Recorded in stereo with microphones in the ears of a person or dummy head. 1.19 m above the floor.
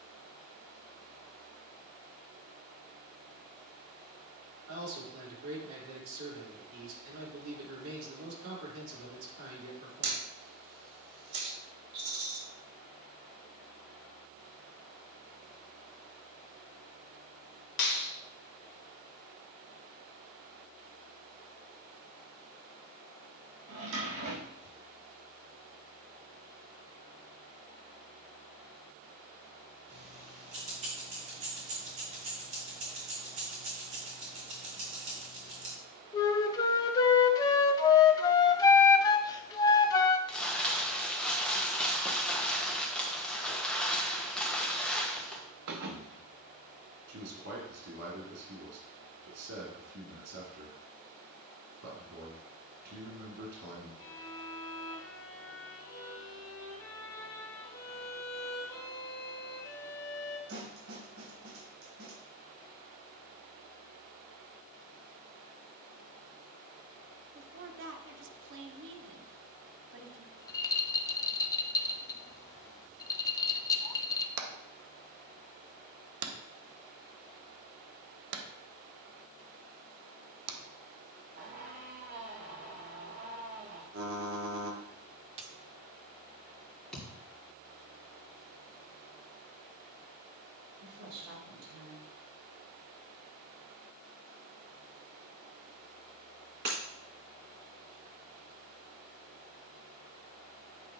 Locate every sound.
4.7 s a man speaking: 75° right (ahead or behind), 4 m
10.0 s a camera shutter: 65° right (ahead or behind), 2.5 m
11.9 s a rattle: 50° right (ahead or behind), 1.4 m
17.8 s a clap: 60° left (ahead or behind), 1.1 m
23.7 s a drawer: 70° right (ahead or behind), 3 m
29.9 s keys jangling: 35° right (ahead or behind), 1.8 m
36.1 s a flute: 20° left (ahead or behind), 0.8 m
40.3 s crumpling: 10° left (ahead or behind), 1.2 m
45.7 s a thud: 50° right (ahead or behind), 0.8 m
47.1 s a man speaking: 70° right (ahead or behind), 2.5 m
54.0 s a violin: 20° left (ahead or behind), 1.4 m
60.5 s a snare drum: 85° right, 3.5 m
67.3 s a woman speaking: 65° right (ahead or behind), 1.0 m
70.4 s a rattle: 20° left (ahead or behind), 0.5 m
74.4 s hammering: 80° right, 1.5 m
81.4 s a squeak: 40° right (ahead or behind), 0.9 m
83.9 s typing on a keyboard: 65° right (ahead or behind), 1.2 m
85.4 s a dropped coin: 35° right (ahead or behind), 0.6 m
86.9 s a thud: 5° left (ahead or behind), 1.9 m
90.8 s a woman speaking: 90° right, 4 m
96.7 s breaking glass: 35° right (ahead or behind), 1.5 m